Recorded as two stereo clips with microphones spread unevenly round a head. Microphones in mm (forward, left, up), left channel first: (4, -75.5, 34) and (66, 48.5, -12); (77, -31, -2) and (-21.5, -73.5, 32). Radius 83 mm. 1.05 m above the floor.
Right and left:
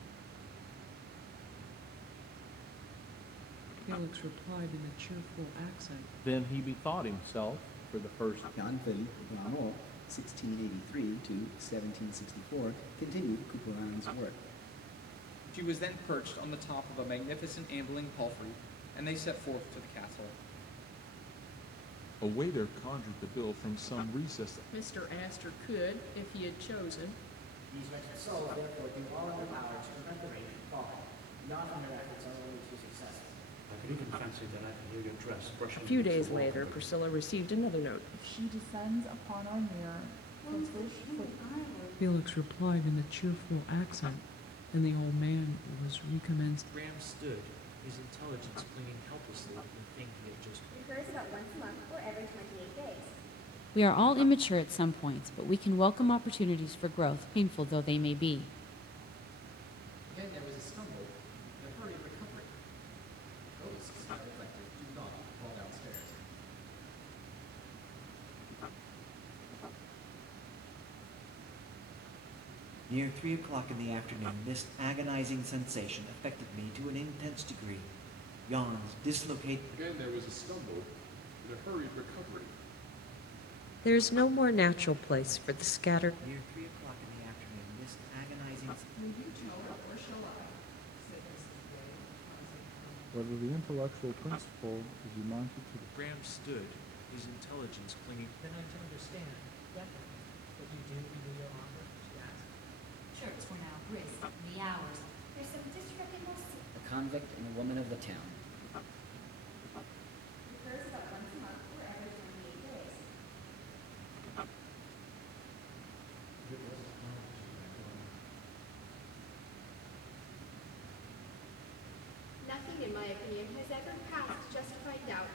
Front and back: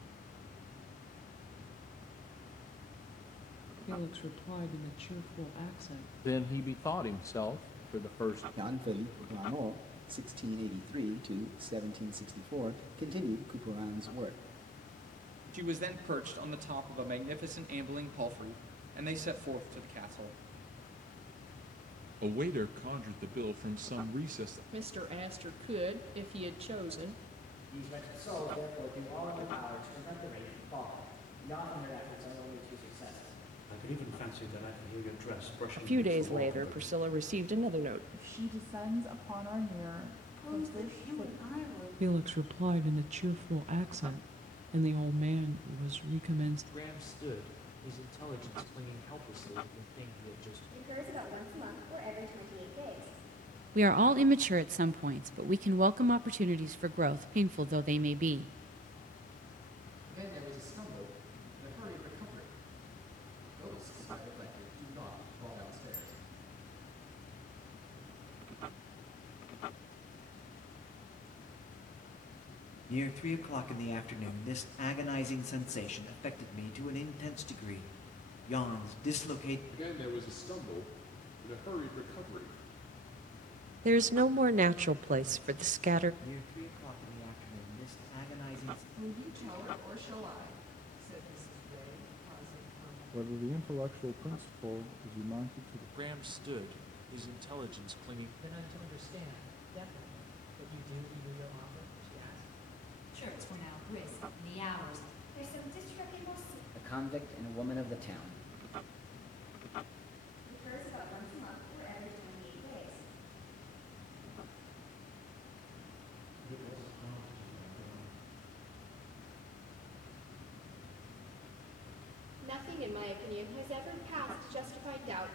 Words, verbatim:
Felix replied in a cheerful accent. Then he bethought himself for the first. Yan Feli Rameau, sixteen eighty-three to seventeen sixty-four, continued Couperin's work. She was then perched on the top of a magnificent ambling palfrey, and they set forth to the castle. A waiter conjured the bill from some recess. Mister Astor could, if he had chosen. These wretched souls therefore do all in their power to prevent the rage and fall. Often their efforts are only too successful. I could even fancy that I can hear your dress brushing. A few days later, Priscilla received another note. She descends upon our mirror. Felix replied in a cheerful accent, and the old man was recommenced. Graham stood, his intelligence clinging helplessly to the thing he had just. Recurs about once a month or every twenty-eight days. We are all immature at some points, but we can welcome opportunities for growth, painful though they may be. Then there was a stumble, and a hurried recovery. Ghosts, I reflected, do not fall downstairs. Near three o'clock in the afternoon, this agonizing sensation affected me to an intense degree. Yawns, dislocate. Again there was a stumble, and a hurried recovery. There is no more natural place for the scattered. Near three o'clock in the afternoon, this agonizing. Will you tell her, or shall I? Said Missus Ray, pausing. Whether the intellectual principle is united to the. Graham stood, his intelligence clinging. Then I don't understand. Definitely. What you do in your offer? She asked. Shirts were now brisk, the hours. There's some disreputable. A convict and a woman of the town. Recurs about once a month or every twenty-eight days. Nothing, in my opinion, has ever passed to justify doubt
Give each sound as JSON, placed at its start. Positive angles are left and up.
{"t": 3.9, "sound": "a woman speaking", "azimuth_deg": 70, "distance_m": 1.4}
{"t": 6.2, "sound": "a man speaking", "azimuth_deg": -35, "distance_m": 0.9}
{"t": 8.6, "sound": "a man speaking", "azimuth_deg": -110, "distance_m": 2.0}
{"t": 15.5, "sound": "a man speaking", "azimuth_deg": -160, "distance_m": 1.6}
{"t": 22.2, "sound": "a man speaking", "azimuth_deg": 170, "distance_m": 0.7}
{"t": 24.7, "sound": "a woman speaking", "azimuth_deg": -125, "distance_m": 1.4}
{"t": 27.7, "sound": "a man speaking", "azimuth_deg": 90, "distance_m": 7.5}
{"t": 33.7, "sound": "a man speaking", "azimuth_deg": 50, "distance_m": 4.5}
{"t": 35.8, "sound": "a woman speaking", "azimuth_deg": -150, "distance_m": 1.0}
{"t": 38.1, "sound": "a woman speaking", "azimuth_deg": 125, "distance_m": 1.5}
{"t": 40.3, "sound": "a woman speaking", "azimuth_deg": -50, "distance_m": 9.0}
{"t": 42.0, "sound": "a woman speaking", "azimuth_deg": -140, "distance_m": 0.8}
{"t": 46.7, "sound": "a man speaking", "azimuth_deg": 90, "distance_m": 2.5}
{"t": 50.7, "sound": "a woman speaking", "azimuth_deg": 140, "distance_m": 5.0}
{"t": 53.8, "sound": "a woman speaking", "azimuth_deg": 175, "distance_m": 0.5}
{"t": 60.1, "sound": "a man speaking", "azimuth_deg": 130, "distance_m": 7.5}
{"t": 65.9, "sound": "a bicycle bell", "azimuth_deg": -100, "distance_m": 8.0}
{"t": 72.9, "sound": "a man speaking", "azimuth_deg": 25, "distance_m": 1.8}
{"t": 79.7, "sound": "a man speaking", "azimuth_deg": 80, "distance_m": 2.5}
{"t": 83.8, "sound": "a woman speaking", "azimuth_deg": -155, "distance_m": 0.7}
{"t": 86.2, "sound": "a man speaking", "azimuth_deg": 85, "distance_m": 2.5}
{"t": 89.0, "sound": "a woman speaking", "azimuth_deg": -95, "distance_m": 8.0}
{"t": 93.1, "sound": "a man speaking", "azimuth_deg": 120, "distance_m": 0.5}
{"t": 96.0, "sound": "a man speaking", "azimuth_deg": -105, "distance_m": 1.5}
{"t": 98.4, "sound": "a man speaking", "azimuth_deg": 135, "distance_m": 4.0}
{"t": 103.1, "sound": "a woman speaking", "azimuth_deg": 5, "distance_m": 7.0}
{"t": 105.3, "sound": "a woman speaking", "azimuth_deg": 45, "distance_m": 7.5}
{"t": 106.8, "sound": "a man speaking", "azimuth_deg": 100, "distance_m": 2.0}
{"t": 110.5, "sound": "a woman speaking", "azimuth_deg": 5, "distance_m": 9.0}
{"t": 116.4, "sound": "a man speaking", "azimuth_deg": 70, "distance_m": 9.5}
{"t": 122.4, "sound": "a woman speaking", "azimuth_deg": -125, "distance_m": 4.5}